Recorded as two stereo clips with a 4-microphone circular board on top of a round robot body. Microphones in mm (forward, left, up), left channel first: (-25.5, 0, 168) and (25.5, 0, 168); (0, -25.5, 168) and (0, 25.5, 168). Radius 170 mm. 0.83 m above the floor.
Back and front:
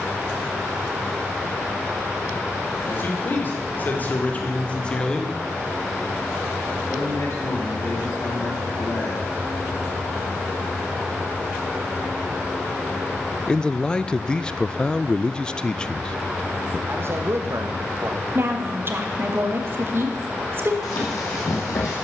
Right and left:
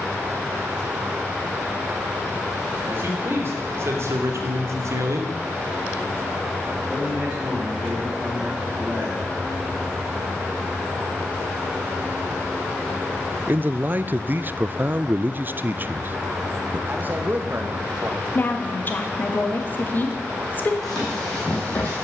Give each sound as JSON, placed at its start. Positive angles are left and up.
{"t": 2.8, "sound": "a man speaking", "azimuth_deg": 130, "distance_m": 2.5}
{"t": 6.9, "sound": "a man speaking", "azimuth_deg": 155, "distance_m": 4.5}
{"t": 13.5, "sound": "a man speaking", "azimuth_deg": 115, "distance_m": 0.5}
{"t": 16.9, "sound": "a man speaking", "azimuth_deg": 40, "distance_m": 0.9}
{"t": 18.4, "sound": "a woman speaking", "azimuth_deg": -40, "distance_m": 1.5}
{"t": 20.8, "sound": "running footsteps", "azimuth_deg": -175, "distance_m": 2.0}